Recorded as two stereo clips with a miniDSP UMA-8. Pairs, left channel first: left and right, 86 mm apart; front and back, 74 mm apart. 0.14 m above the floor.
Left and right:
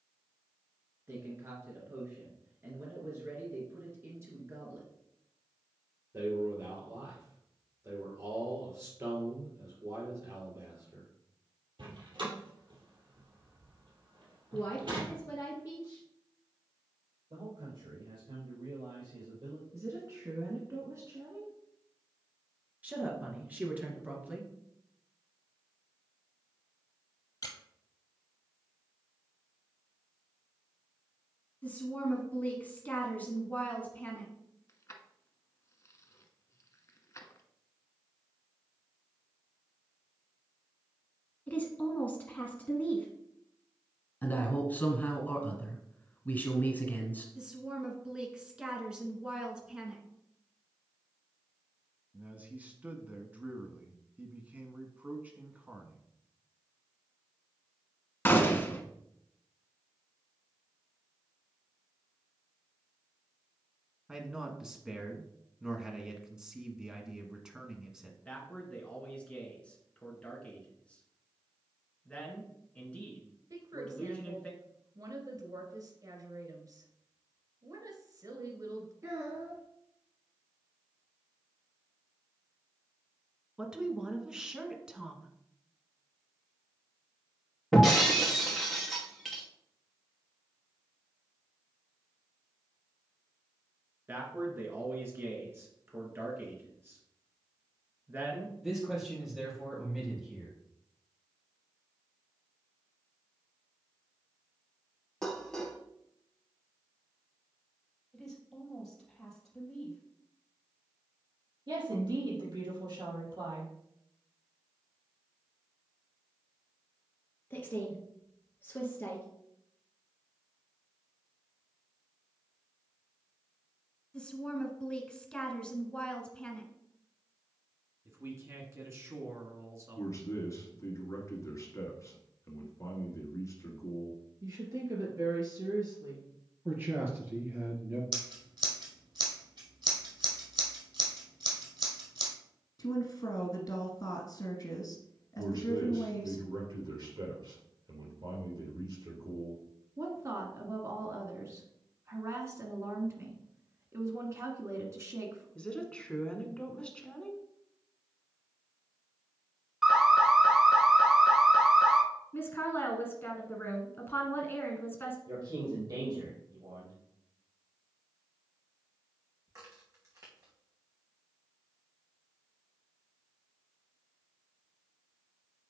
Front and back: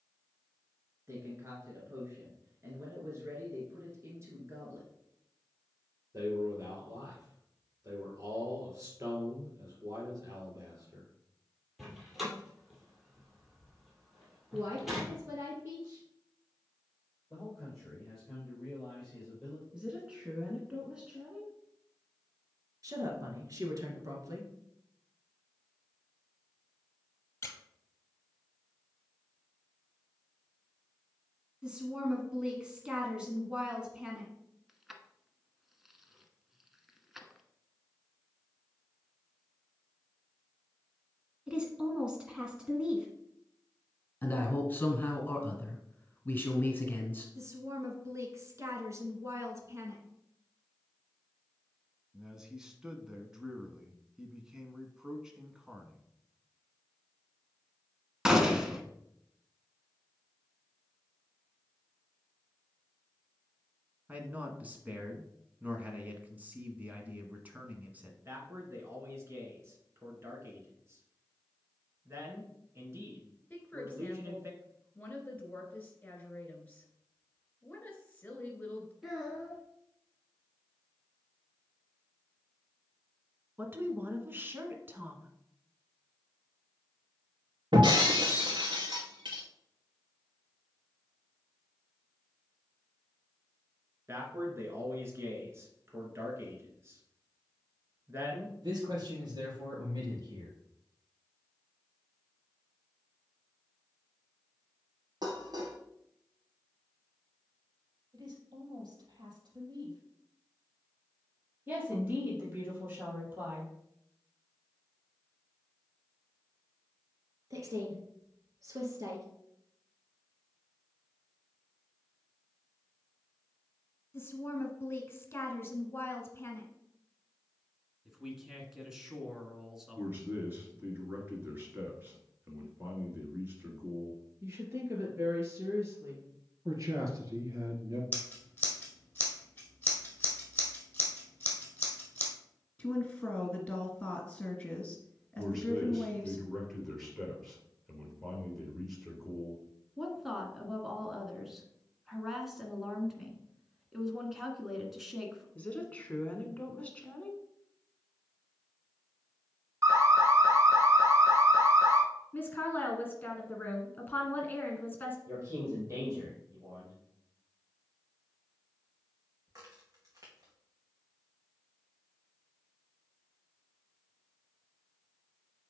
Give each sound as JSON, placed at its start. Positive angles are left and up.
{"t": 1.1, "sound": "a man speaking", "azimuth_deg": -140, "distance_m": 2.5}
{"t": 6.1, "sound": "a man speaking", "azimuth_deg": -140, "distance_m": 3.5}
{"t": 11.8, "sound": "a door slam", "azimuth_deg": -90, "distance_m": 3.0}
{"t": 14.5, "sound": "a woman speaking", "azimuth_deg": 140, "distance_m": 1.9}
{"t": 17.3, "sound": "a man speaking", "azimuth_deg": -85, "distance_m": 4.0}
{"t": 19.7, "sound": "a woman speaking", "azimuth_deg": -110, "distance_m": 1.5}
{"t": 22.8, "sound": "a woman speaking", "azimuth_deg": -155, "distance_m": 2.0}
{"t": 27.4, "sound": "a squeak", "azimuth_deg": 50, "distance_m": 1.0}
{"t": 31.6, "sound": "a woman speaking", "azimuth_deg": 125, "distance_m": 1.7}
{"t": 34.7, "sound": "keys jangling", "azimuth_deg": 95, "distance_m": 0.9}
{"t": 41.5, "sound": "a woman speaking", "azimuth_deg": 125, "distance_m": 1.2}
{"t": 44.2, "sound": "a man speaking", "azimuth_deg": 40, "distance_m": 1.6}
{"t": 47.4, "sound": "a woman speaking", "azimuth_deg": -165, "distance_m": 1.9}
{"t": 52.1, "sound": "a man speaking", "azimuth_deg": -115, "distance_m": 1.1}
{"t": 58.2, "sound": "a gunshot", "azimuth_deg": 110, "distance_m": 1.1}
{"t": 64.1, "sound": "a man speaking", "azimuth_deg": -155, "distance_m": 1.4}
{"t": 68.2, "sound": "a man speaking", "azimuth_deg": 160, "distance_m": 2.0}
{"t": 73.5, "sound": "a woman speaking", "azimuth_deg": -65, "distance_m": 1.8}
{"t": 79.0, "sound": "a child speaking", "azimuth_deg": -95, "distance_m": 1.5}
{"t": 83.6, "sound": "a woman speaking", "azimuth_deg": -160, "distance_m": 1.2}
{"t": 87.7, "sound": "breaking glass", "azimuth_deg": 180, "distance_m": 2.5}
{"t": 94.1, "sound": "a man speaking", "azimuth_deg": -140, "distance_m": 2.5}
{"t": 98.6, "sound": "a man speaking", "azimuth_deg": -175, "distance_m": 2.5}
{"t": 105.2, "sound": "dishes clattering", "azimuth_deg": 175, "distance_m": 2.0}
{"t": 108.1, "sound": "a woman speaking", "azimuth_deg": 175, "distance_m": 3.0}
{"t": 111.7, "sound": "a woman speaking", "azimuth_deg": -115, "distance_m": 4.5}
{"t": 117.5, "sound": "a woman speaking", "azimuth_deg": 155, "distance_m": 2.5}
{"t": 124.1, "sound": "a woman speaking", "azimuth_deg": 20, "distance_m": 1.3}
{"t": 128.1, "sound": "a man speaking", "azimuth_deg": -100, "distance_m": 1.6}
{"t": 129.9, "sound": "a man speaking", "azimuth_deg": 130, "distance_m": 2.0}
{"t": 134.4, "sound": "a woman speaking", "azimuth_deg": -130, "distance_m": 3.0}
{"t": 136.7, "sound": "a man speaking", "azimuth_deg": -150, "distance_m": 2.5}
{"t": 138.1, "sound": "scissors", "azimuth_deg": -65, "distance_m": 1.7}
{"t": 142.8, "sound": "a woman speaking", "azimuth_deg": 70, "distance_m": 1.8}
{"t": 145.4, "sound": "a man speaking", "azimuth_deg": -90, "distance_m": 3.5}
{"t": 150.0, "sound": "a woman speaking", "azimuth_deg": -95, "distance_m": 1.7}
{"t": 155.6, "sound": "a woman speaking", "azimuth_deg": 35, "distance_m": 1.2}
{"t": 159.8, "sound": "an alarm", "azimuth_deg": -170, "distance_m": 1.1}
{"t": 162.3, "sound": "a woman speaking", "azimuth_deg": 45, "distance_m": 1.6}
{"t": 165.3, "sound": "a man speaking", "azimuth_deg": -125, "distance_m": 4.0}
{"t": 169.5, "sound": "a crack", "azimuth_deg": -135, "distance_m": 3.0}